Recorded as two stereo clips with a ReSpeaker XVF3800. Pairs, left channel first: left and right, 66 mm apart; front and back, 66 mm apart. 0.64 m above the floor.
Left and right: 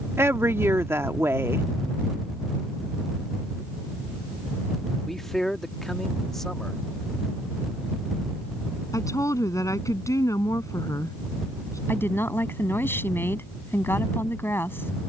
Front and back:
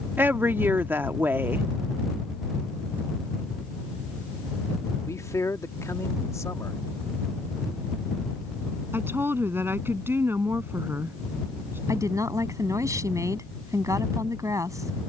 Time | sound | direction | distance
0.2 | a woman speaking | 130° right | ?
5.1 | a man speaking | 5° left | ?
8.9 | a woman speaking | 125° left | ?
11.9 | a woman speaking | 145° left | ?